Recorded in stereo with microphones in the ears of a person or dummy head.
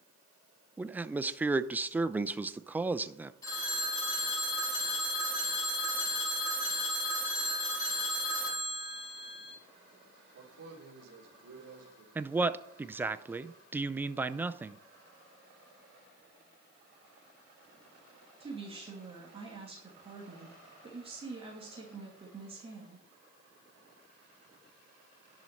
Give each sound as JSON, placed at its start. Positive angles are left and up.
{"t": 0.8, "sound": "a man speaking", "side_deg": -10, "distance_m": 0.5}
{"t": 3.4, "sound": "a phone ringing", "side_deg": 20, "distance_m": 6.0}
{"t": 10.3, "sound": "a man speaking", "side_deg": -85, "distance_m": 3.0}
{"t": 12.2, "sound": "a man speaking", "side_deg": -15, "distance_m": 0.6}
{"t": 18.4, "sound": "a woman speaking", "side_deg": -20, "distance_m": 2.0}